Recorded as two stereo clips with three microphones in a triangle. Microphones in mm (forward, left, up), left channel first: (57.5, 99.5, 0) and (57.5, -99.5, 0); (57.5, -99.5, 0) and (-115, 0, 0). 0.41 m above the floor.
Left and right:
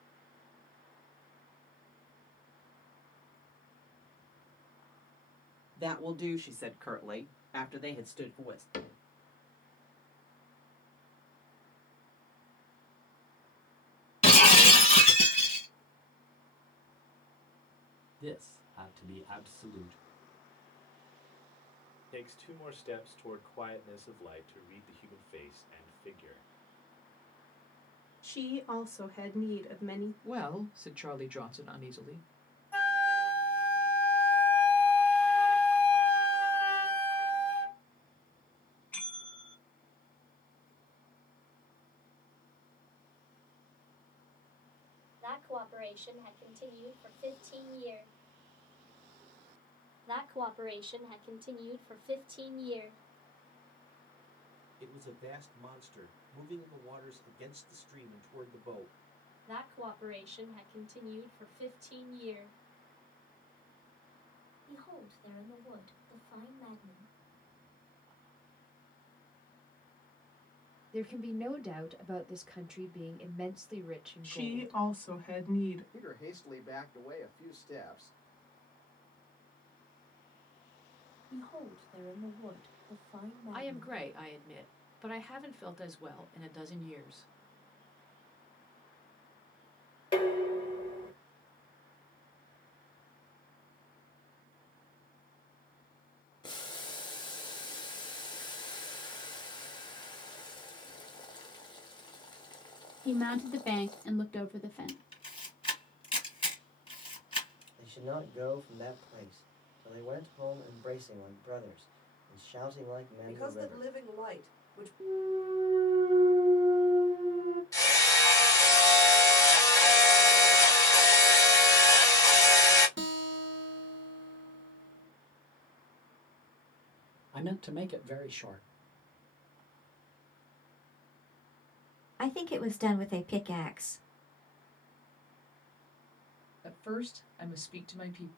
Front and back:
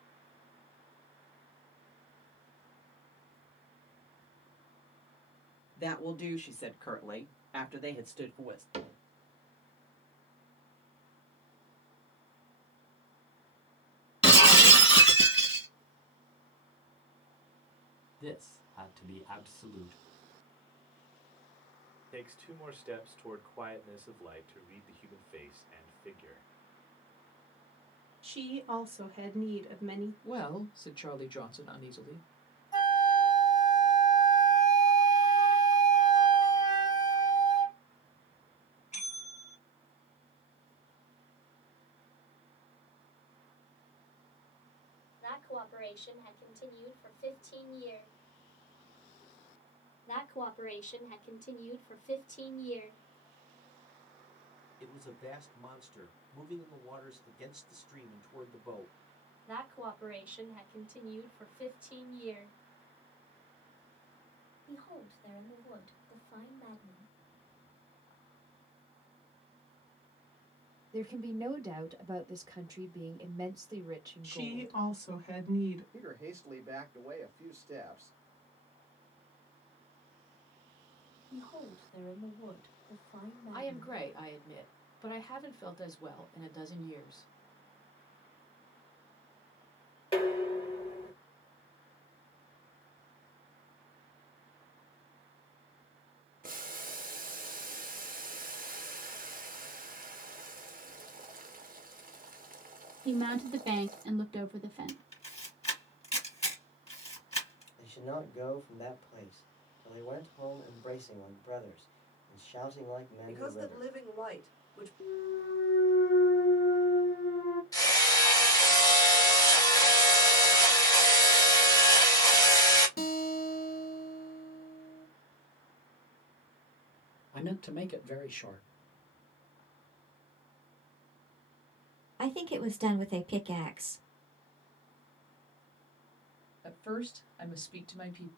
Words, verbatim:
That will do, she said curtly, after they had stood for whist. This had to be absolute. Takes two more steps toward quietness of light to read the human face and figure. She also had need of many... Well, said Charlie Johnson uneasily. That cooperation had continued for fifteen years. That cooperation had continued for fifteen years. It was a vast monster, moving in the waters against the stream and toward the boat. That cooperation had continued for fifteen years. Behold, there in the wood, the fine madman. There can be no doubt about this country being immensely rich in gold. She also had need. Peter hastily backed away a few steps. Behold, there in the wood, the fine madman. I am grey, I admit, but I haven't felt as well in a dozen years. He mounted the bank and looked over the fence. They should not go from that place. So they went home embracing like brothers and shouting like men. Because that living light, which... I meant to make it very short. I think it was done with a pickaxe. At first, I must speak to my people.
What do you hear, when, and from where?
5.8 s a woman speaking: 35° right, 1.1 m; by 8.6 s 125° left, 1.0 m
8.7 s a cupboard door: 105° left, 0.5 m
14.2 s breaking glass: 30° left, 1.7 m
18.2 s a man speaking: 115° right, 1.6 m
22.1 s a man speaking: 75° left, 0.8 m
28.2 s a woman speaking: 150° left, 1.0 m
30.2 s a woman speaking: 15° right, 0.8 m
32.7 s a flute: 15° left, 1.3 m
38.9 s a bell: 10° left, 1.1 m
45.2 s a woman speaking: 15° right, 1.7 m
50.1 s a woman speaking: 40° right, 1.0 m
54.8 s a man speaking: 125° right, 1.4 m
59.5 s a woman speaking: 130° right, 1.3 m
64.7 s a woman speaking: 30° left, 1.8 m
70.9 s a woman speaking: 170° right, 0.8 m
74.2 s a woman speaking: 10° left, 2 m
75.9 s a man speaking: 110° left, 1.1 m
81.3 s a woman speaking: straight ahead, 1.8 m
83.5 s a woman speaking: 5° right, 0.8 m
90.1 s dishes clattering: 25° left, 1.2 m
96.4 s boiling: 145° left, 0.7 m
103.0 s a woman speaking: 155° left, 0.8 m
104.9 s a camera shutter: 25° left, 1.6 m
107.8 s a man speaking: 50° right, 1.4 m
113.3 s a woman speaking: 65° left, 1.4 m
115.0 s a clunk: 30° right, 0.7 m
117.7 s hammering: 25° left, 1.0 m
123.0 s a guitar: 70° right, 0.7 m
127.3 s a man speaking: 35° right, 1.3 m
132.2 s a woman speaking: 165° left, 0.8 m
136.6 s a woman speaking: 30° left, 1.5 m